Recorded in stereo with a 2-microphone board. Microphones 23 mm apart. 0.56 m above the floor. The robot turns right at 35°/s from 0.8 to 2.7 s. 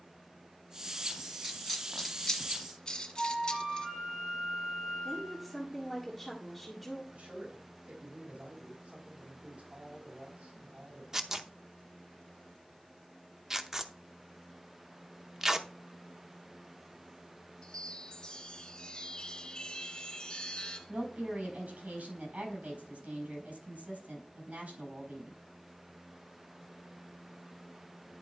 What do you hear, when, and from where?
1.4 s a dropped coin: 15° right (ahead or behind), 1.6 m; by 3.9 s 30° left (ahead or behind), 1.6 m
3.2 s a flute: 5° right (ahead or behind), 3.5 m
5.0 s a woman speaking: 5° left (ahead or behind), 1.4 m
7.1 s a man speaking: 60° right (ahead or behind), 3 m
11.1 s tearing paper: 20° right (ahead or behind), 0.7 m
17.6 s a chime: 35° left (ahead or behind), 2.0 m
20.9 s a woman speaking: 75° right (ahead or behind), 5 m